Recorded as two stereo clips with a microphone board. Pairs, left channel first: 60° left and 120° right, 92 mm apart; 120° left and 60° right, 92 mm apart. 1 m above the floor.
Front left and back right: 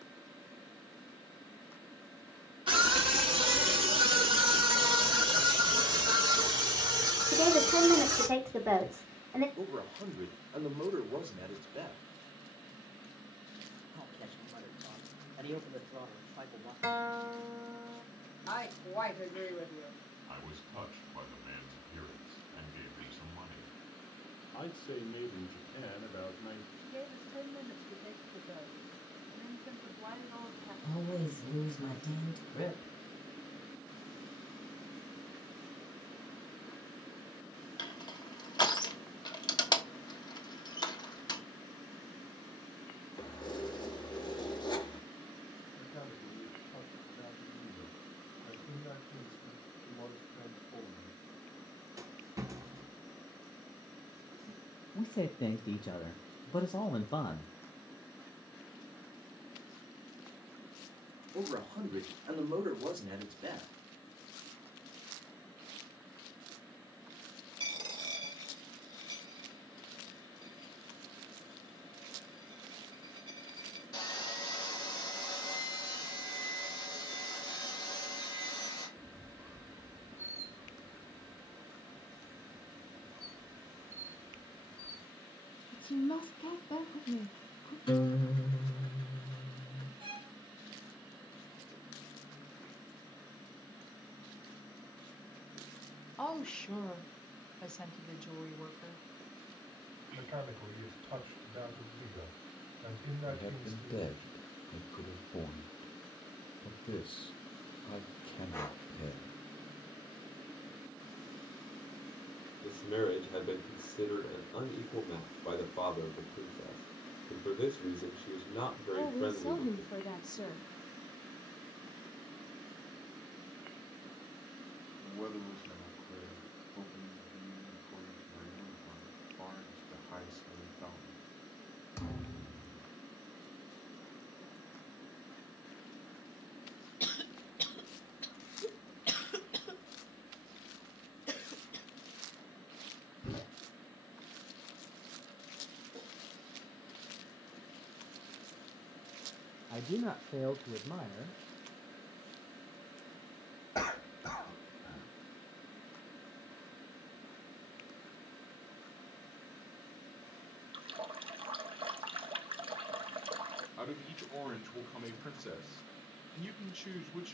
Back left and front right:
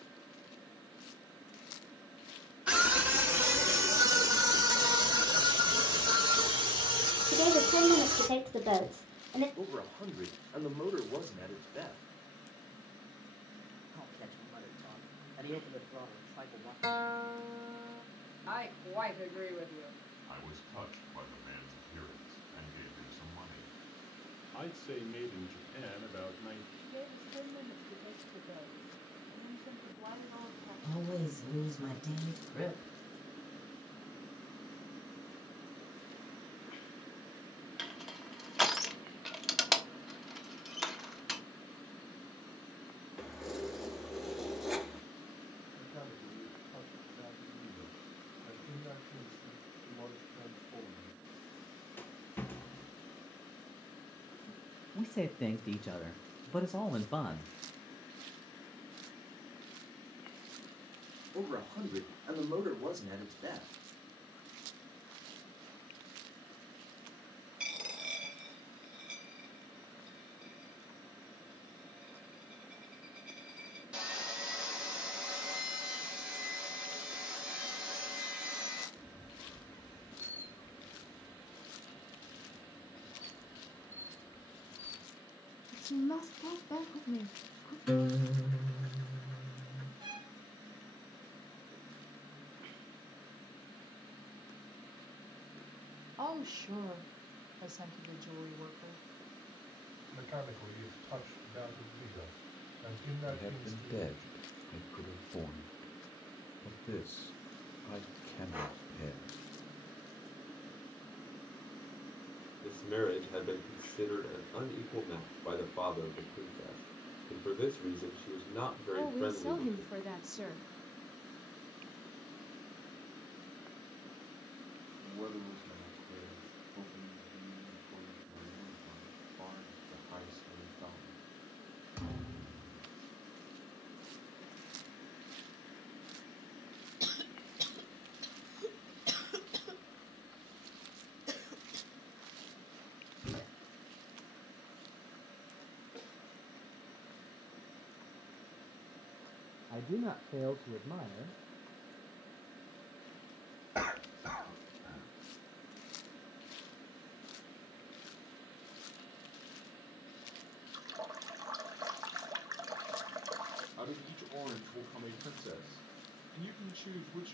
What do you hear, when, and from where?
2.7 s a scream: 140° right, 1.5 m; by 8.3 s 80° right, 3.5 m
7.3 s a woman speaking: 60° right, 3 m
9.6 s a man speaking: 130° right, 2 m
13.9 s a man speaking: 110° right, 1.8 m
16.8 s a guitar: 80° right, 0.8 m
18.5 s a woman speaking: 5° left, 2 m
20.3 s a man speaking: 110° right, 5 m
24.5 s a man speaking: 35° left, 1.5 m
26.8 s a woman speaking: 60° right, 1.9 m
30.8 s a woman speaking: 35° left, 5.5 m
37.8 s crushing: 30° left, 1.2 m
43.2 s keys jangling: 25° left, 0.9 m
45.7 s a man speaking: 40° left, 6.5 m
52.0 s a rattle: 170° right, 0.7 m
55.0 s a man speaking: 35° left, 0.6 m
61.3 s a man speaking: 105° right, 3 m
67.6 s a dropped coin: 140° right, 3.5 m
73.9 s sawing: 20° left, 5.5 m
79.0 s a squeak: 175° right, 1.2 m
85.7 s a woman speaking: 70° left, 1.3 m
87.9 s a guitar: 30° left, 5.5 m
90.0 s a violin: 100° right, 1.3 m
96.2 s a woman speaking: 20° right, 1.4 m
100.1 s a man speaking: 110° right, 5 m
103.3 s a man speaking: 55° left, 1.0 m
108.5 s breathing: 5° left, 1.8 m
112.6 s a man speaking: 45° left, 4 m
118.9 s a woman speaking: 25° left, 1.0 m
125.0 s a man speaking: 25° right, 1.4 m
132.0 s a thud: straight ahead, 1.3 m
137.0 s a cough: 5° right, 1.3 m
143.2 s a door slam: 35° left, 4 m
145.9 s a snare drum: 140° right, 3.5 m
149.7 s a man speaking: 35° right, 0.7 m
153.8 s a cough: 10° left, 7 m
160.7 s a running tap: 110° right, 0.6 m
163.8 s a man speaking: 35° right, 1.9 m